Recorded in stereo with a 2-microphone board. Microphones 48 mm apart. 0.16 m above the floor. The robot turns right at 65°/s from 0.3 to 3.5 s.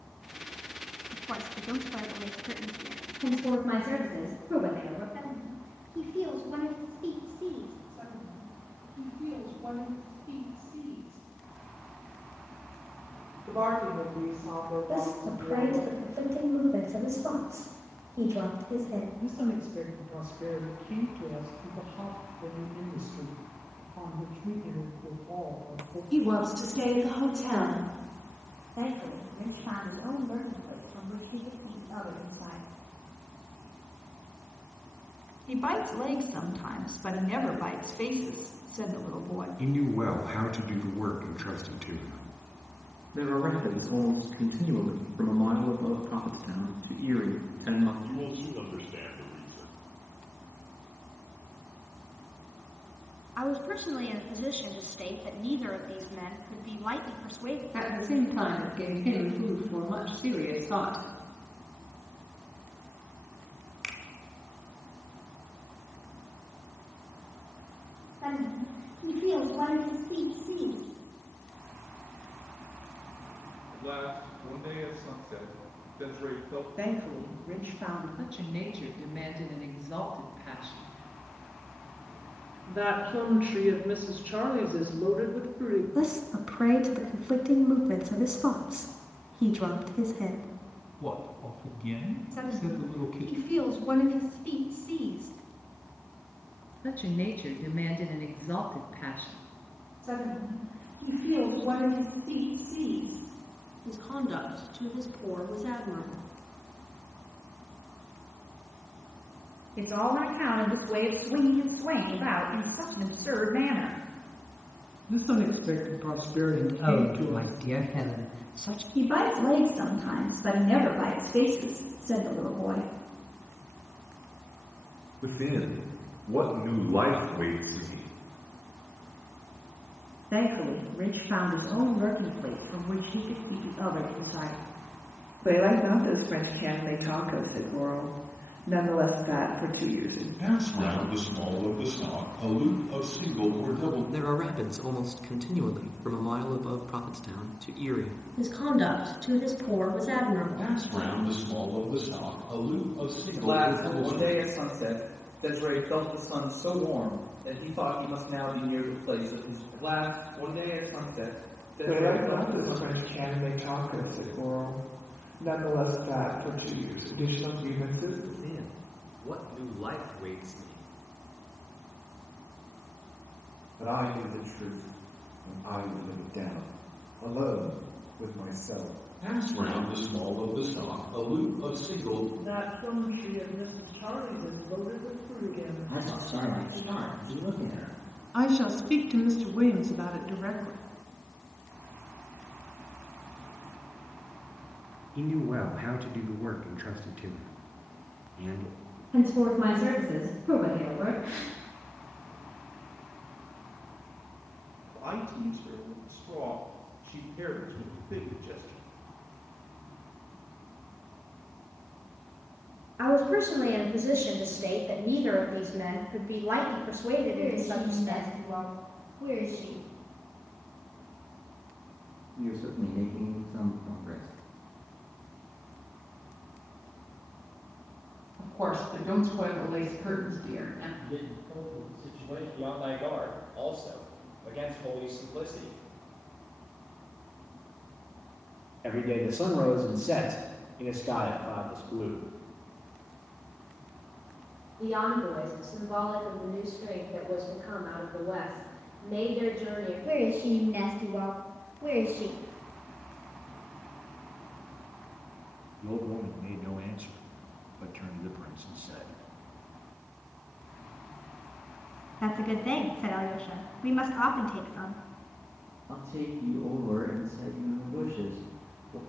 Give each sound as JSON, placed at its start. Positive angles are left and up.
{"t": 1.1, "sound": "a woman speaking", "side_deg": 10, "distance_m": 1.2}
{"t": 3.2, "sound": "a woman speaking", "side_deg": -35, "distance_m": 2.5}
{"t": 5.1, "sound": "a woman speaking", "side_deg": -35, "distance_m": 3.0}
{"t": 7.9, "sound": "a woman speaking", "side_deg": -45, "distance_m": 5.0}
{"t": 13.5, "sound": "a woman speaking", "side_deg": -40, "distance_m": 5.0}
{"t": 14.9, "sound": "a woman speaking", "side_deg": -70, "distance_m": 4.0}
{"t": 19.2, "sound": "a woman speaking", "side_deg": -25, "distance_m": 4.0}
{"t": 26.1, "sound": "a woman speaking", "side_deg": -5, "distance_m": 2.0}
{"t": 28.8, "sound": "a woman speaking", "side_deg": -65, "distance_m": 4.0}
{"t": 35.5, "sound": "a woman speaking", "side_deg": 20, "distance_m": 1.2}
{"t": 39.6, "sound": "a man speaking", "side_deg": -15, "distance_m": 1.7}
{"t": 43.1, "sound": "a man speaking", "side_deg": -35, "distance_m": 1.9}
{"t": 48.0, "sound": "a man speaking", "side_deg": -35, "distance_m": 3.5}
{"t": 53.4, "sound": "a woman speaking", "side_deg": -15, "distance_m": 1.1}
{"t": 57.7, "sound": "a woman speaking", "side_deg": -20, "distance_m": 1.6}
{"t": 63.8, "sound": "a finger snap", "side_deg": 5, "distance_m": 1.3}
{"t": 68.2, "sound": "a woman speaking", "side_deg": -40, "distance_m": 6.5}
{"t": 73.7, "sound": "a man speaking", "side_deg": -50, "distance_m": 1.9}
{"t": 76.8, "sound": "a woman speaking", "side_deg": -45, "distance_m": 2.5}
{"t": 78.2, "sound": "a woman speaking", "side_deg": -15, "distance_m": 2.5}
{"t": 82.7, "sound": "a woman speaking", "side_deg": -30, "distance_m": 2.0}
{"t": 86.0, "sound": "a woman speaking", "side_deg": -15, "distance_m": 1.4}
{"t": 91.0, "sound": "a man speaking", "side_deg": 15, "distance_m": 1.7}
{"t": 92.3, "sound": "a woman speaking", "side_deg": 25, "distance_m": 1.1}
{"t": 96.8, "sound": "a woman speaking", "side_deg": 35, "distance_m": 2.0}
{"t": 100.0, "sound": "a woman speaking", "side_deg": -45, "distance_m": 6.0}
{"t": 103.8, "sound": "a woman speaking", "side_deg": -5, "distance_m": 1.6}
{"t": 109.8, "sound": "a woman speaking", "side_deg": -25, "distance_m": 2.5}
{"t": 115.1, "sound": "a woman speaking", "side_deg": -25, "distance_m": 1.3}
{"t": 116.5, "sound": "a man speaking", "side_deg": 20, "distance_m": 1.2}
{"t": 119.0, "sound": "a woman speaking", "side_deg": -25, "distance_m": 2.0}
{"t": 125.2, "sound": "a man speaking", "side_deg": -50, "distance_m": 2.5}
{"t": 130.3, "sound": "a woman speaking", "side_deg": -40, "distance_m": 1.7}
{"t": 135.4, "sound": "a woman speaking", "side_deg": -45, "distance_m": 2.0}
{"t": 140.4, "sound": "a man speaking", "side_deg": -20, "distance_m": 3.5}
{"t": 144.1, "sound": "a man speaking", "side_deg": 0, "distance_m": 1.1}
{"t": 148.4, "sound": "a woman speaking", "side_deg": -10, "distance_m": 2.5}
{"t": 150.6, "sound": "a man speaking", "side_deg": -25, "distance_m": 5.0}
{"t": 153.4, "sound": "a man speaking", "side_deg": -60, "distance_m": 4.0}
{"t": 159.7, "sound": "a man speaking", "side_deg": -30, "distance_m": 4.0}
{"t": 161.9, "sound": "a woman speaking", "side_deg": -30, "distance_m": 4.0}
{"t": 168.3, "sound": "a man speaking", "side_deg": 10, "distance_m": 2.0}
{"t": 173.8, "sound": "a man speaking", "side_deg": -65, "distance_m": 3.0}
{"t": 179.2, "sound": "a man speaking", "side_deg": -35, "distance_m": 5.0}
{"t": 182.3, "sound": "a woman speaking", "side_deg": -55, "distance_m": 4.0}
{"t": 185.9, "sound": "a man speaking", "side_deg": -50, "distance_m": 3.0}
{"t": 188.3, "sound": "a woman speaking", "side_deg": -15, "distance_m": 1.5}
{"t": 195.2, "sound": "a man speaking", "side_deg": -30, "distance_m": 1.6}
{"t": 199.1, "sound": "a woman speaking", "side_deg": -40, "distance_m": 2.0}
{"t": 201.2, "sound": "a gasp", "side_deg": -40, "distance_m": 6.0}
{"t": 204.9, "sound": "a man speaking", "side_deg": -60, "distance_m": 2.5}
{"t": 207.7, "sound": "a phone buzzing", "side_deg": -40, "distance_m": 3.0}
{"t": 213.0, "sound": "a woman speaking", "side_deg": -55, "distance_m": 2.5}
{"t": 217.3, "sound": "a woman speaking", "side_deg": -65, "distance_m": 4.0}
{"t": 222.4, "sound": "a man speaking", "side_deg": -25, "distance_m": 2.0}
{"t": 228.4, "sound": "a woman speaking", "side_deg": -55, "distance_m": 5.5}
{"t": 231.0, "sound": "a man speaking", "side_deg": -25, "distance_m": 4.5}
{"t": 232.6, "sound": "a man speaking", "side_deg": -30, "distance_m": 4.0}
{"t": 238.8, "sound": "a man speaking", "side_deg": -15, "distance_m": 4.5}
{"t": 244.8, "sound": "a woman speaking", "side_deg": -35, "distance_m": 6.5}
{"t": 250.1, "sound": "a woman speaking", "side_deg": -40, "distance_m": 2.5}
{"t": 255.8, "sound": "a man speaking", "side_deg": -30, "distance_m": 1.3}
{"t": 262.2, "sound": "a woman speaking", "side_deg": 20, "distance_m": 1.5}
{"t": 265.9, "sound": "a man speaking", "side_deg": -60, "distance_m": 2.5}